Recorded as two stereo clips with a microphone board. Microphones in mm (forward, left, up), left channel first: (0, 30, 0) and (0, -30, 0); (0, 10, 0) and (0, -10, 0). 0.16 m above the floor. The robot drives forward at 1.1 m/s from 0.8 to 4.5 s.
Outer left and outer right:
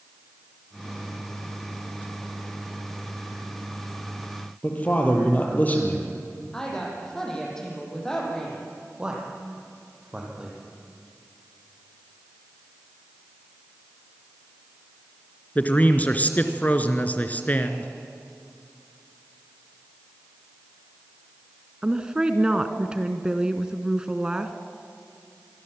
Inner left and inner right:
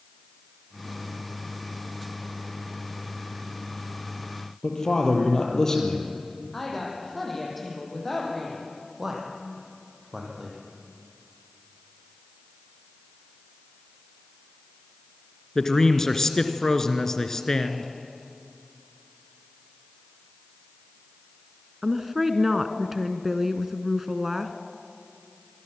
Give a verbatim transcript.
But Father, you're not listening. The dreams are stiff frozen as they stand. I'm afraid not, returned Billy with a rueful laugh.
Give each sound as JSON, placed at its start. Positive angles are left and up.
{"t": 4.6, "sound": "a man speaking", "side_deg": 30, "distance_m": 5.0}
{"t": 6.5, "sound": "a woman speaking", "side_deg": 10, "distance_m": 8.0}
{"t": 9.0, "sound": "a man speaking", "side_deg": -15, "distance_m": 5.5}
{"t": 15.6, "sound": "a man speaking", "side_deg": 30, "distance_m": 1.9}
{"t": 21.8, "sound": "a woman speaking", "side_deg": -15, "distance_m": 1.5}